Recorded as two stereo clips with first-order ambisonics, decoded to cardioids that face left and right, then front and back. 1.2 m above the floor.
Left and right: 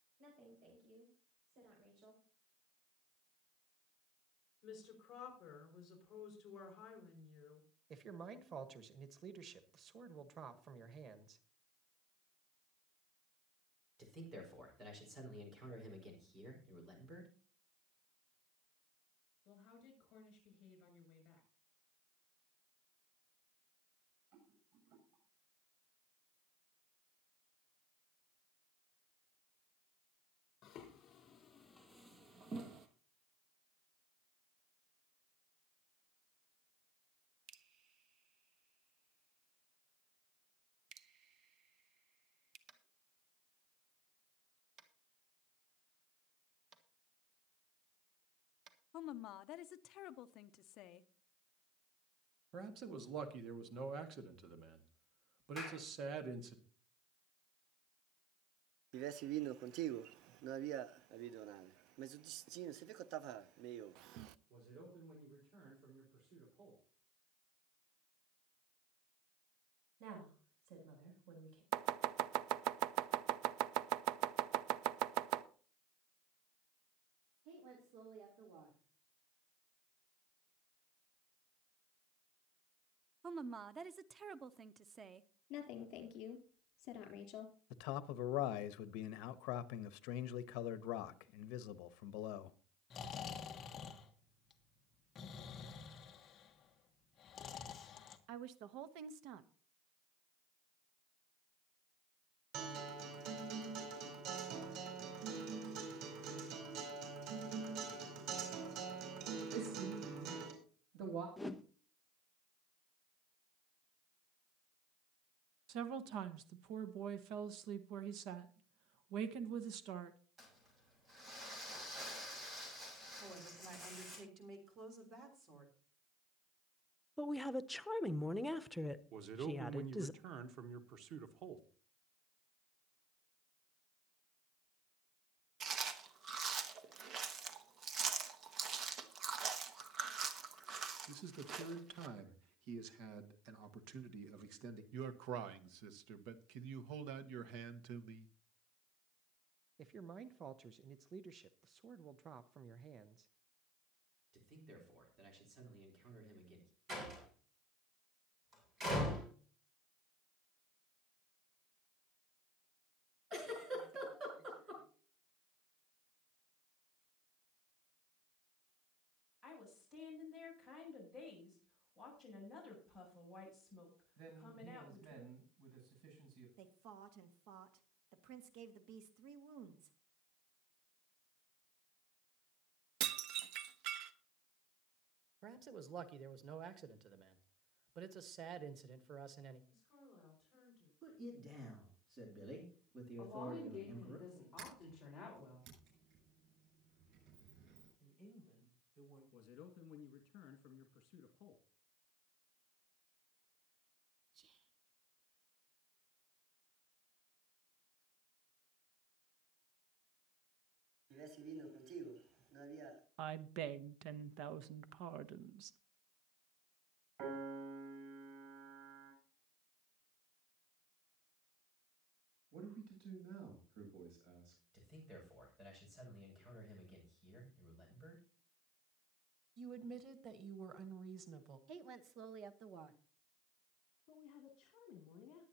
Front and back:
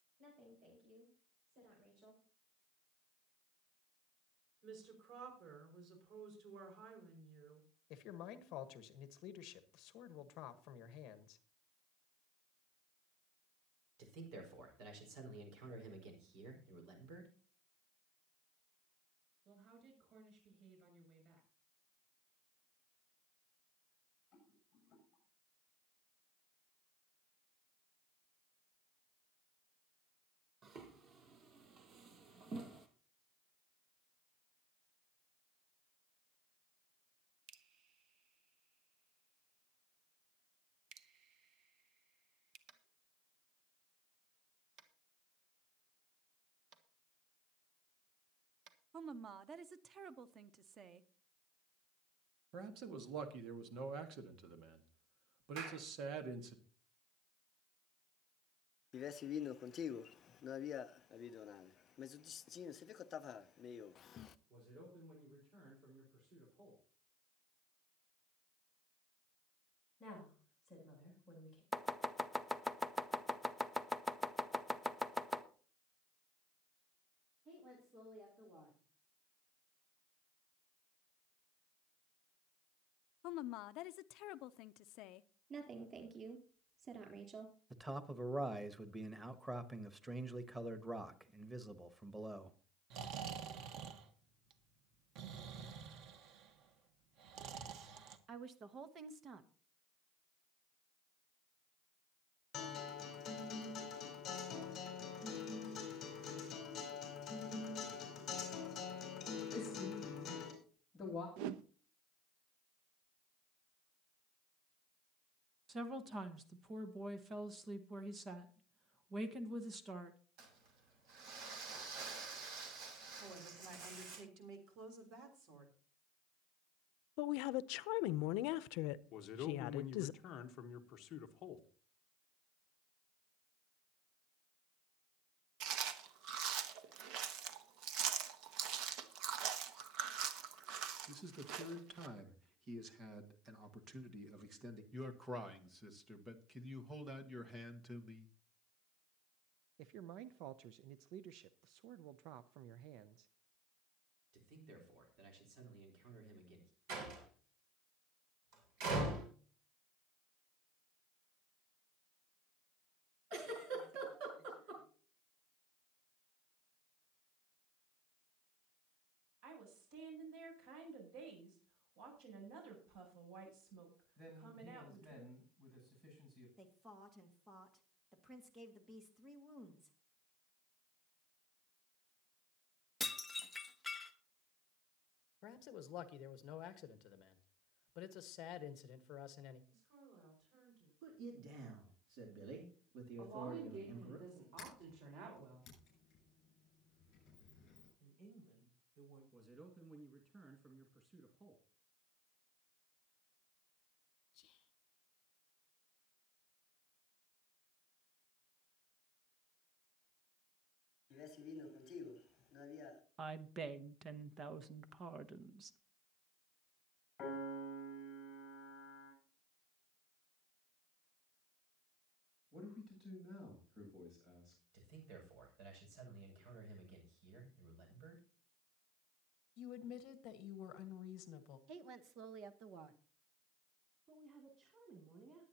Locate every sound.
0.2 s a woman speaking: 130° right, 7 m; by 2.2 s 135° right, 5 m
4.6 s a woman speaking: 150° left, 5.5 m
7.9 s a man speaking: 35° right, 1.3 m
14.0 s a man speaking: 155° right, 5 m
19.4 s a woman speaking: 130° left, 8 m
24.3 s a rattle: 60° right, 8 m
30.6 s footsteps: 130° left, 2 m; by 32.9 s 125° right, 1.7 m
37.5 s dripping: 135° right, 0.8 m
42.7 s tapping: 140° right, 1.2 m
48.9 s a woman speaking: 125° left, 0.7 m
52.5 s a man speaking: 140° right, 1.6 m
55.6 s a clap: 170° right, 6 m
58.9 s a man speaking: 60° right, 0.6 m
64.5 s a man speaking: 125° right, 5 m
70.0 s a woman speaking: 90° right, 8 m
71.7 s chopping: 90° right, 0.6 m
77.5 s a woman speaking: 110° right, 3.5 m
83.2 s a woman speaking: 25° right, 0.6 m
85.5 s a woman speaking: 120° left, 3.5 m
87.7 s a man speaking: 100° left, 1.0 m
92.9 s snoring: 145° left, 1.2 m
98.3 s a woman speaking: 120° right, 1.0 m
102.5 s a guitar: 65° right, 4.5 m
109.5 s a woman speaking: 70° right, 2.5 m
111.4 s a whoosh: 175° left, 0.6 m
115.7 s a woman speaking: 115° right, 1.2 m
120.4 s crumpling: 160° right, 6.5 m
123.2 s a woman speaking: 145° right, 3.5 m
127.2 s a woman speaking: 5° left, 0.6 m
129.1 s a man speaking: 50° right, 1.2 m
135.6 s chewing: 150° right, 1.2 m
141.1 s a man speaking: 120° right, 1.8 m
144.9 s a man speaking: 100° right, 1.2 m
149.8 s a man speaking: 150° right, 0.5 m
154.3 s a man speaking: 145° right, 3.5 m
156.9 s a door slam: 160° right, 7.5 m
163.3 s a giggle: 155° right, 6 m
169.4 s a woman speaking: straight behind, 8 m
174.2 s a man speaking: 110° right, 8.5 m
176.6 s a woman speaking: 100° right, 1.8 m
183.0 s dishes clattering: 90° right, 1.0 m
185.4 s a man speaking: 40° right, 1.4 m
189.7 s a woman speaking: 150° left, 5.5 m
191.0 s a man speaking: 160° right, 3 m
193.2 s a woman speaking: 160° left, 4.5 m
194.6 s a sliding door: 50° right, 9.5 m
198.0 s a woman speaking: 150° right, 5.5 m
199.3 s a man speaking: 110° left, 1.9 m
204.3 s whispering: 35° right, 1.9 m
211.1 s a man speaking: 50° right, 3.5 m
213.2 s a woman speaking: 115° right, 0.8 m
217.2 s a piano: 60° right, 6 m
222.5 s a man speaking: 105° right, 8 m
224.7 s a man speaking: 165° right, 8 m
229.6 s a woman speaking: 35° right, 1.5 m
231.7 s a woman speaking: 135° right, 1.1 m
234.1 s a woman speaking: 120° left, 2.5 m